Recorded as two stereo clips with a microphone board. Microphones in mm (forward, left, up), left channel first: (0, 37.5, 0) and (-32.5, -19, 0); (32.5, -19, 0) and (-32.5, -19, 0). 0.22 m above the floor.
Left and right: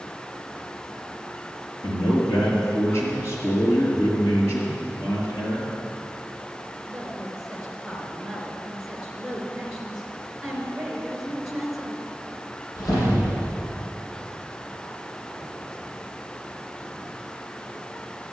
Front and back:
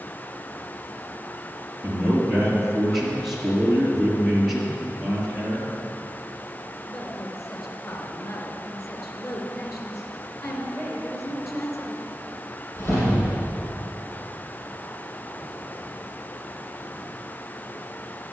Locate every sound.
1.8 s a man speaking: 95° left, 4.5 m
6.9 s a woman speaking: 35° right, 3 m
12.8 s a whoosh: 50° left, 5.5 m